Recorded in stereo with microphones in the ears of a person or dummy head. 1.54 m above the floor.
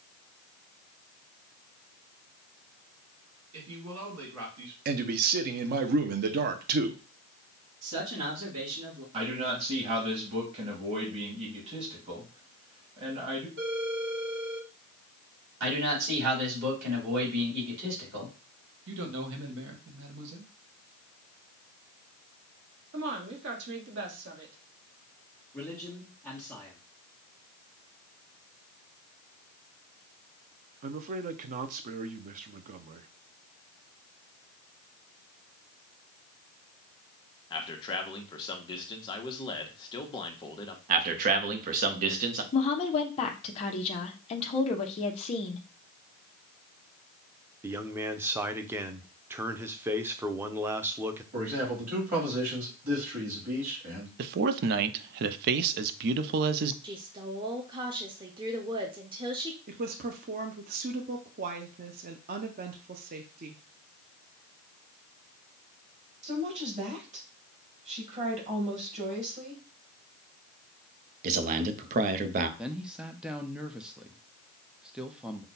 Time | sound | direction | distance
3.5 | a woman speaking | 75° right (ahead or behind) | 2.5 m
4.8 | a man speaking | 50° right (ahead or behind) | 0.6 m
7.8 | a man speaking | 40° right (ahead or behind) | 3 m
9.1 | a man speaking | 35° right (ahead or behind) | 1.8 m
13.6 | a phone ringing | 60° right (ahead or behind) | 2.5 m
15.6 | a man speaking | 65° right (ahead or behind) | 3 m
18.9 | a man speaking | 70° right (ahead or behind) | 1.4 m
22.9 | a woman speaking | 70° right (ahead or behind) | 1.6 m
25.5 | a man speaking | 10° left (ahead or behind) | 1.3 m
30.8 | a man speaking | 45° right (ahead or behind) | 0.5 m
37.5 | a man speaking | 25° left (ahead or behind) | 1.0 m
40.9 | a man speaking | 45° right (ahead or behind) | 0.8 m
42.5 | a woman speaking | 35° left (ahead or behind) | 0.8 m
47.6 | a man speaking | 10° right (ahead or behind) | 0.5 m
51.3 | a man speaking | 45° right (ahead or behind) | 2.5 m
54.2 | a man speaking | 60° right (ahead or behind) | 0.5 m
56.8 | a woman speaking | 25° right (ahead or behind) | 0.7 m
59.7 | a woman speaking | 45° right (ahead or behind) | 0.7 m
66.2 | a woman speaking | 35° right (ahead or behind) | 1.7 m
71.2 | a man speaking | 45° right (ahead or behind) | 0.7 m
72.6 | a man speaking | 5° right (ahead or behind) | 0.7 m